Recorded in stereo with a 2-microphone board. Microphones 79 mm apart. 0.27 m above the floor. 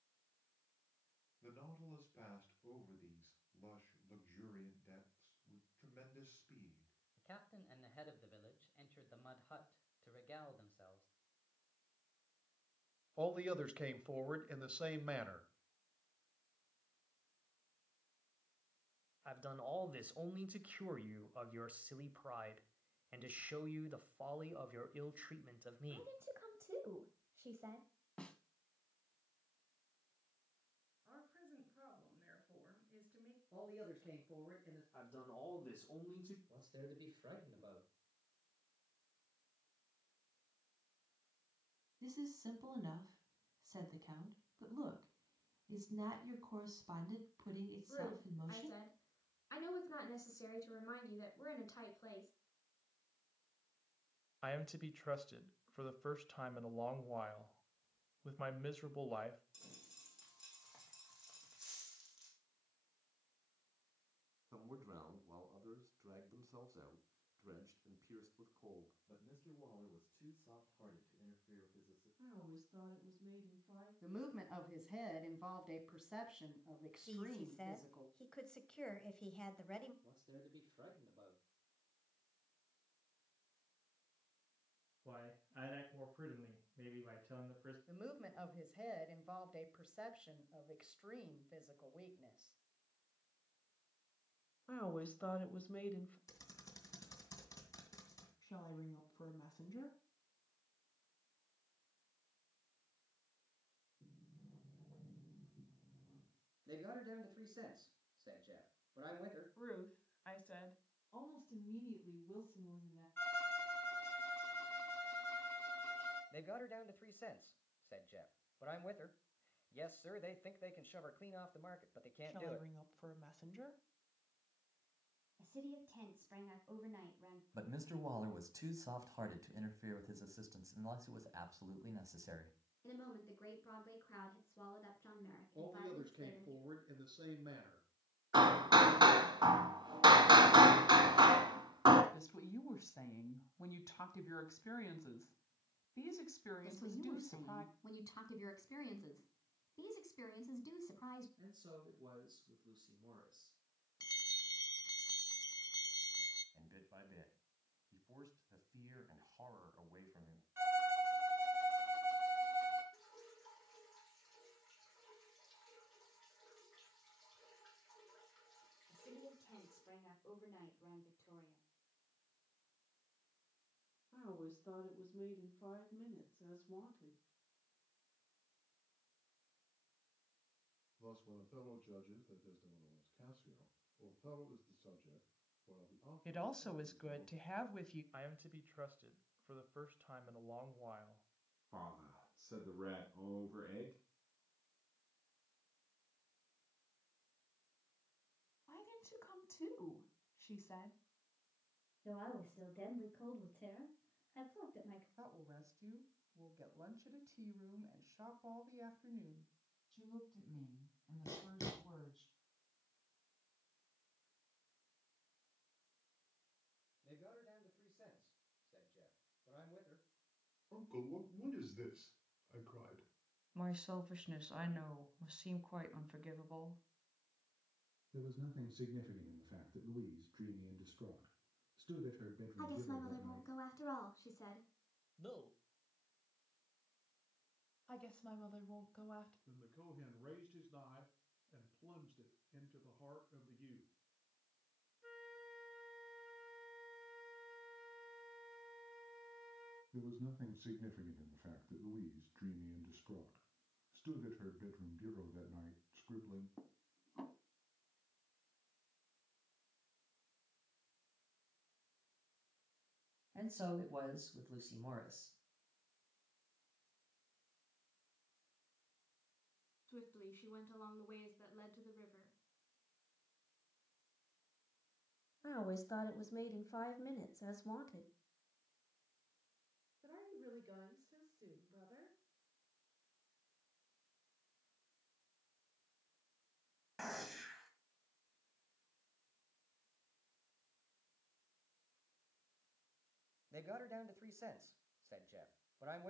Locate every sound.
1.4 s a man speaking: 25° left (ahead or behind), 6 m
7.2 s a man speaking: 20° left (ahead or behind), 1.5 m
13.2 s a man speaking: 15° right (ahead or behind), 0.9 m
19.2 s a man speaking: 20° right (ahead or behind), 1.0 m
25.9 s a woman speaking: 30° right (ahead or behind), 1.2 m
28.2 s a snare drum: 15° left (ahead or behind), 0.8 m
31.1 s a woman speaking: 20° right (ahead or behind), 4.5 m
33.5 s a man speaking: 10° right (ahead or behind), 4 m
34.9 s a man speaking: 20° left (ahead or behind), 8.5 m
36.5 s a man speaking: 65° right (ahead or behind), 5 m
42.0 s a woman speaking: 50° right (ahead or behind), 2.0 m
47.9 s a woman speaking: 45° left (ahead or behind), 3 m
54.4 s a man speaking: 5° left (ahead or behind), 0.9 m
59.5 s a dropped coin: 5° right (ahead or behind), 5.5 m
64.5 s a man speaking: 40° right (ahead or behind), 2 m
69.1 s a man speaking: 25° left (ahead or behind), 6.5 m
72.2 s a woman speaking: 50° right (ahead or behind), 5 m
74.0 s a woman speaking: 10° right (ahead or behind), 2.0 m
77.1 s a woman speaking: 10° left (ahead or behind), 1.4 m
80.0 s a man speaking: 70° right (ahead or behind), 4.5 m
85.0 s a man speaking: 25° right (ahead or behind), 3.5 m
87.9 s a woman speaking: 10° right (ahead or behind), 1.4 m
94.7 s a woman speaking: 20° left (ahead or behind), 1.3 m
96.3 s typing on a keyboard: 45° left (ahead or behind), 2 m
98.4 s a woman speaking: 50° left (ahead or behind), 2 m
104.0 s a sliding door: 20° left (ahead or behind), 8 m
106.7 s a man speaking: 60° right (ahead or behind), 3.5 m
109.6 s a woman speaking: 15° left (ahead or behind), 1.7 m
111.1 s a woman speaking: 30° left (ahead or behind), 8 m
113.2 s a violin: 25° left (ahead or behind), 3 m
116.3 s a man speaking: 25° left (ahead or behind), 1.0 m
122.2 s a woman speaking: centre (ahead or behind), 1.1 m
125.4 s a woman speaking: 25° right (ahead or behind), 1.8 m
127.5 s a man speaking: 45° right (ahead or behind), 1.8 m
132.8 s a woman speaking: 30° left (ahead or behind), 4 m
135.6 s a man speaking: 65° right (ahead or behind), 3.5 m
138.3 s hammering: 70° right (ahead or behind), 1.2 m
142.1 s a woman speaking: 40° left (ahead or behind), 1.7 m
146.6 s a woman speaking: 45° left (ahead or behind), 2 m
151.4 s a man speaking: 65° right (ahead or behind), 3 m
154.0 s a bell: 60° left (ahead or behind), 0.5 m
156.5 s a man speaking: 45° right (ahead or behind), 1.9 m
160.6 s a violin: 30° right (ahead or behind), 2 m
162.9 s dripping: centre (ahead or behind), 9.5 m
168.9 s a woman speaking: 35° left (ahead or behind), 8 m
174.1 s a woman speaking: 25° left (ahead or behind), 7 m
181.0 s a man speaking: 15° left (ahead or behind), 8 m
186.2 s a woman speaking: 10° left (ahead or behind), 1.2 m
188.1 s a man speaking: 20° right (ahead or behind), 1.0 m
191.7 s a man speaking: 20° right (ahead or behind), 3 m
198.7 s a woman speaking: 35° left (ahead or behind), 2 m
202.1 s a woman speaking: 20° left (ahead or behind), 6.5 m
205.2 s a woman speaking: 40° right (ahead or behind), 1.9 m
209.9 s a woman speaking: 5° left (ahead or behind), 10 m
211.2 s writing: 45° left (ahead or behind), 7 m
217.0 s a man speaking: 20° left (ahead or behind), 8.5 m
220.7 s a man speaking: 5° right (ahead or behind), 6.5 m
223.6 s a woman speaking: 10° right (ahead or behind), 1.5 m
228.1 s a man speaking: 65° right (ahead or behind), 3.5 m
232.6 s a woman speaking: 40° left (ahead or behind), 2.5 m
235.2 s a man speaking: 5° left (ahead or behind), 1.1 m
237.9 s a woman speaking: 15° left (ahead or behind), 1.7 m
239.5 s a man speaking: 10° right (ahead or behind), 3 m
245.0 s a flute: 5° right (ahead or behind), 1.7 m
249.9 s a man speaking: 30° right (ahead or behind), 2 m
256.6 s dishes clattering: 5° left (ahead or behind), 1.1 m
263.4 s a man speaking: 30° right (ahead or behind), 1.7 m
269.9 s a woman speaking: 30° left (ahead or behind), 3 m
275.4 s a woman speaking: 45° left (ahead or behind), 1.2 m
280.0 s a woman speaking: 50° right (ahead or behind), 4.5 m
287.0 s a gunshot: centre (ahead or behind), 1.7 m
293.5 s a man speaking: 35° right (ahead or behind), 1.2 m